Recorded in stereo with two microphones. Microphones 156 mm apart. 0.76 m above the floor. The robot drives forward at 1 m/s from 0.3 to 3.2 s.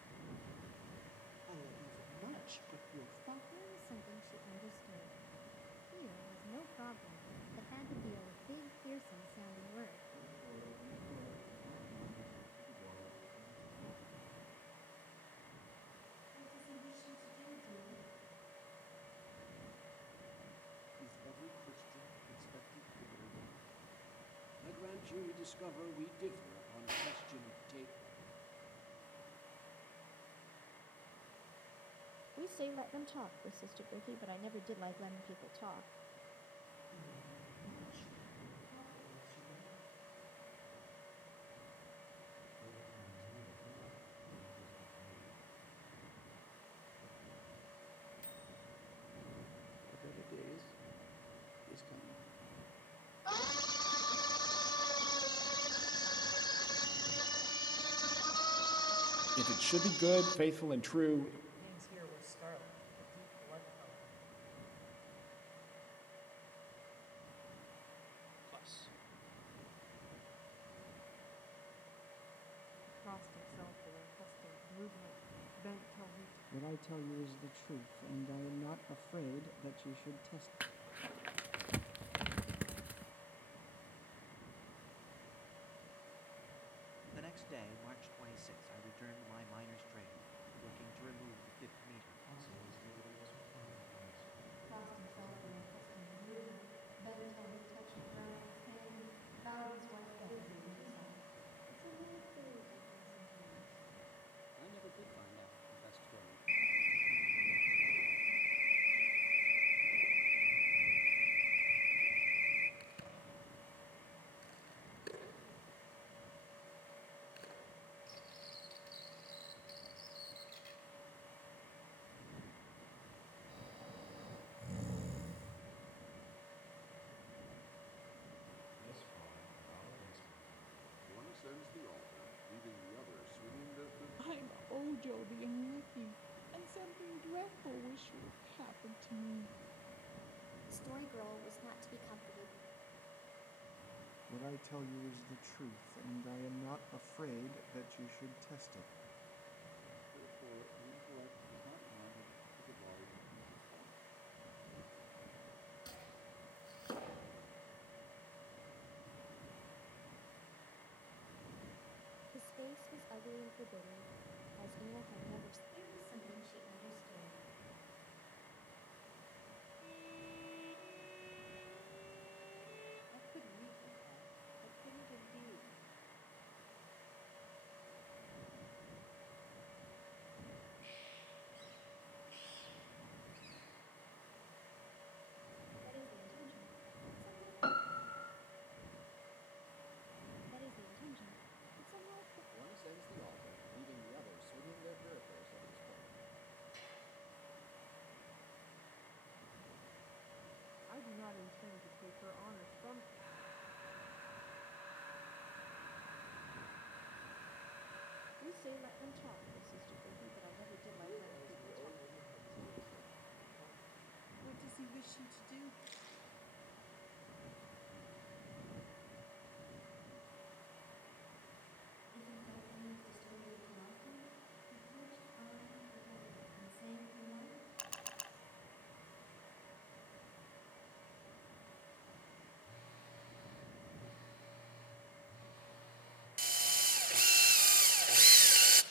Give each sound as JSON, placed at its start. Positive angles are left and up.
{"t": 1.5, "sound": "a woman speaking", "side_deg": -45, "distance_m": 2.5}
{"t": 3.5, "sound": "a woman speaking", "side_deg": 20, "distance_m": 0.8}
{"t": 10.1, "sound": "a man speaking", "side_deg": -55, "distance_m": 6.0}
{"t": 16.3, "sound": "a woman speaking", "side_deg": 50, "distance_m": 8.0}
{"t": 21.0, "sound": "a man speaking", "side_deg": 25, "distance_m": 1.9}
{"t": 24.6, "sound": "a man speaking", "side_deg": 0, "distance_m": 1.3}
{"t": 26.9, "sound": "a gunshot", "side_deg": -60, "distance_m": 1.4}
{"t": 32.4, "sound": "a woman speaking", "side_deg": -30, "distance_m": 0.6}
{"t": 36.9, "sound": "a woman speaking", "side_deg": 55, "distance_m": 9.5}
{"t": 42.6, "sound": "a man speaking", "side_deg": -25, "distance_m": 7.0}
{"t": 48.2, "sound": "a microwave", "side_deg": 60, "distance_m": 0.8}
{"t": 49.8, "sound": "a man speaking", "side_deg": 65, "distance_m": 1.8}
{"t": 53.2, "sound": "a scream", "side_deg": 25, "distance_m": 0.7}
{"t": 59.4, "sound": "a man speaking", "side_deg": 0, "distance_m": 1.0}
{"t": 61.5, "sound": "a man speaking", "side_deg": -20, "distance_m": 3.0}
{"t": 68.5, "sound": "a man speaking", "side_deg": -30, "distance_m": 0.7}
{"t": 72.9, "sound": "a woman speaking", "side_deg": 15, "distance_m": 1.0}
{"t": 76.5, "sound": "a man speaking", "side_deg": 35, "distance_m": 0.6}
{"t": 80.6, "sound": "crumpling", "side_deg": -10, "distance_m": 0.5}
{"t": 87.1, "sound": "a man speaking", "side_deg": -5, "distance_m": 1.0}
{"t": 92.3, "sound": "a man speaking", "side_deg": 30, "distance_m": 6.0}
{"t": 94.5, "sound": "a woman speaking", "side_deg": -25, "distance_m": 4.5}
{"t": 100.2, "sound": "a woman speaking", "side_deg": -80, "distance_m": 2.5}
{"t": 104.6, "sound": "a man speaking", "side_deg": 40, "distance_m": 1.3}
{"t": 106.5, "sound": "an alarm", "side_deg": 55, "distance_m": 0.7}
{"t": 112.8, "sound": "a crack", "side_deg": 80, "distance_m": 5.5}
{"t": 118.1, "sound": "cutlery clinking", "side_deg": 75, "distance_m": 2.5}
{"t": 123.5, "sound": "snoring", "side_deg": -40, "distance_m": 3.5}
{"t": 128.8, "sound": "a man speaking", "side_deg": 35, "distance_m": 7.0}
{"t": 131.1, "sound": "a man speaking", "side_deg": 5, "distance_m": 1.3}
{"t": 134.2, "sound": "a woman speaking", "side_deg": -40, "distance_m": 0.6}
{"t": 140.7, "sound": "a woman speaking", "side_deg": 25, "distance_m": 1.9}
{"t": 144.3, "sound": "a man speaking", "side_deg": 15, "distance_m": 0.8}
{"t": 150.1, "sound": "a man speaking", "side_deg": -65, "distance_m": 1.4}
{"t": 155.8, "sound": "chopping", "side_deg": 25, "distance_m": 5.0}
{"t": 162.3, "sound": "a woman speaking", "side_deg": -25, "distance_m": 0.7}
{"t": 165.7, "sound": "a woman speaking", "side_deg": 0, "distance_m": 4.5}
{"t": 169.8, "sound": "a violin", "side_deg": 45, "distance_m": 4.0}
{"t": 173.1, "sound": "a woman speaking", "side_deg": 55, "distance_m": 1.6}
{"t": 180.8, "sound": "a bird", "side_deg": 15, "distance_m": 9.0}
{"t": 185.8, "sound": "a woman speaking", "side_deg": -60, "distance_m": 3.5}
{"t": 187.6, "sound": "a piano", "side_deg": 30, "distance_m": 0.9}
{"t": 190.5, "sound": "a woman speaking", "side_deg": -40, "distance_m": 0.6}
{"t": 192.5, "sound": "a man speaking", "side_deg": -35, "distance_m": 1.3}
{"t": 196.7, "sound": "dishes clattering", "side_deg": -25, "distance_m": 9.0}
{"t": 200.9, "sound": "a woman speaking", "side_deg": -15, "distance_m": 0.8}
{"t": 203.2, "sound": "breathing", "side_deg": -10, "distance_m": 8.0}
{"t": 208.4, "sound": "a woman speaking", "side_deg": -30, "distance_m": 1.1}
{"t": 210.9, "sound": "a man speaking", "side_deg": 35, "distance_m": 2.5}
{"t": 212.8, "sound": "writing", "side_deg": -70, "distance_m": 2.5}
{"t": 214.4, "sound": "a woman speaking", "side_deg": 65, "distance_m": 1.3}
{"t": 215.8, "sound": "a camera shutter", "side_deg": 55, "distance_m": 9.5}
{"t": 222.1, "sound": "a woman speaking", "side_deg": 30, "distance_m": 7.0}
{"t": 227.8, "sound": "a camera shutter", "side_deg": 5, "distance_m": 1.0}
{"t": 232.6, "sound": "a phone buzzing", "side_deg": 70, "distance_m": 3.0}
{"t": 236.4, "sound": "a drill", "side_deg": -65, "distance_m": 0.8}